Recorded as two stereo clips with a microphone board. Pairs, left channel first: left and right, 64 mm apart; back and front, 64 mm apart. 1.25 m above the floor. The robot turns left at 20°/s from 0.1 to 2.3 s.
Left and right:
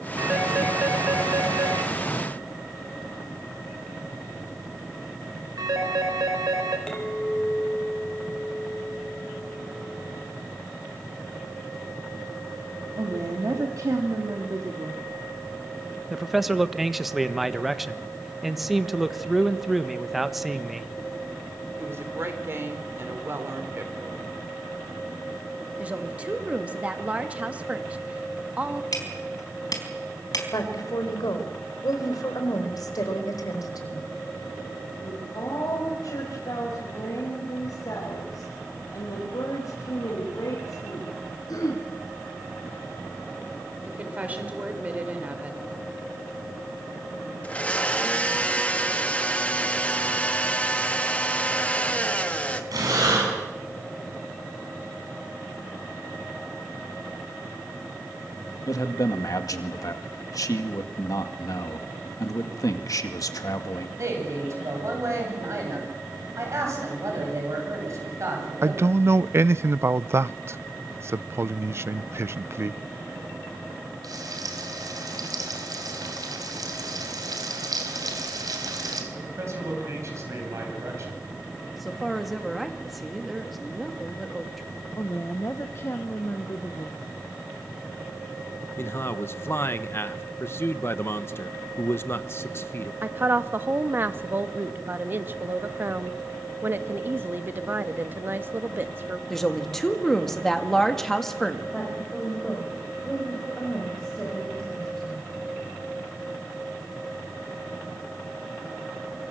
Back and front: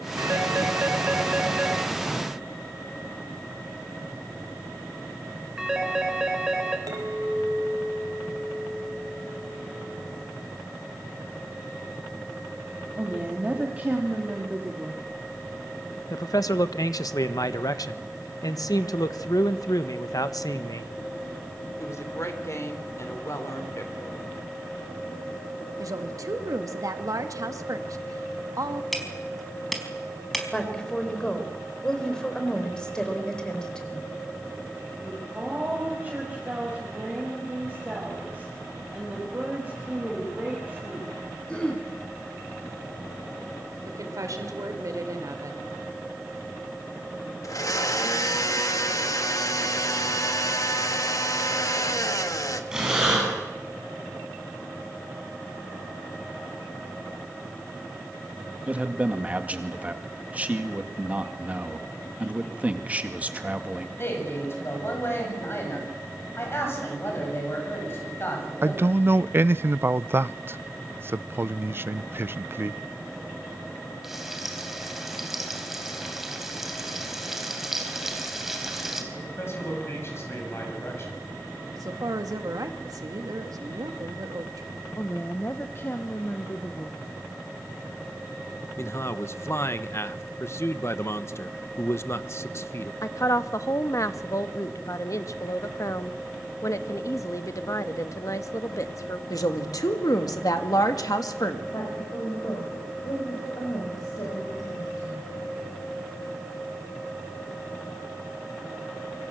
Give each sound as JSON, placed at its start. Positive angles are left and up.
{"t": 0.2, "sound": "a phone ringing", "azimuth_deg": -35, "distance_m": 4.0}
{"t": 6.9, "sound": "a clink", "azimuth_deg": 10, "distance_m": 5.0}
{"t": 13.0, "sound": "a woman speaking", "azimuth_deg": -65, "distance_m": 2.5}
{"t": 16.1, "sound": "a man speaking", "azimuth_deg": 180, "distance_m": 1.2}
{"t": 21.8, "sound": "a woman speaking", "azimuth_deg": -140, "distance_m": 3.5}
{"t": 25.8, "sound": "a woman speaking", "azimuth_deg": -25, "distance_m": 1.8}
{"t": 28.9, "sound": "hammering", "azimuth_deg": 95, "distance_m": 4.0}
{"t": 30.5, "sound": "a woman speaking", "azimuth_deg": 105, "distance_m": 4.5}
{"t": 35.0, "sound": "a woman speaking", "azimuth_deg": 70, "distance_m": 5.5}
{"t": 41.5, "sound": "throat clearing", "azimuth_deg": 110, "distance_m": 5.5}
{"t": 43.9, "sound": "a woman speaking", "azimuth_deg": -25, "distance_m": 4.0}
{"t": 47.4, "sound": "a blender", "azimuth_deg": 155, "distance_m": 1.8}
{"t": 52.7, "sound": "breathing", "azimuth_deg": -80, "distance_m": 9.5}
{"t": 58.7, "sound": "a man speaking", "azimuth_deg": 65, "distance_m": 2.0}
{"t": 64.0, "sound": "a man speaking", "azimuth_deg": -130, "distance_m": 8.5}
{"t": 68.6, "sound": "a man speaking", "azimuth_deg": -50, "distance_m": 0.6}
{"t": 74.0, "sound": "frying", "azimuth_deg": -85, "distance_m": 4.0}
{"t": 79.1, "sound": "a man speaking", "azimuth_deg": -135, "distance_m": 7.0}
{"t": 81.8, "sound": "a woman speaking", "azimuth_deg": 0, "distance_m": 2.5}
{"t": 85.0, "sound": "a woman speaking", "azimuth_deg": 130, "distance_m": 1.2}
{"t": 88.8, "sound": "a man speaking", "azimuth_deg": 135, "distance_m": 1.0}
{"t": 93.0, "sound": "a woman speaking", "azimuth_deg": -150, "distance_m": 1.3}
{"t": 99.3, "sound": "a woman speaking", "azimuth_deg": 170, "distance_m": 2.0}
{"t": 101.7, "sound": "a woman speaking", "azimuth_deg": 165, "distance_m": 5.5}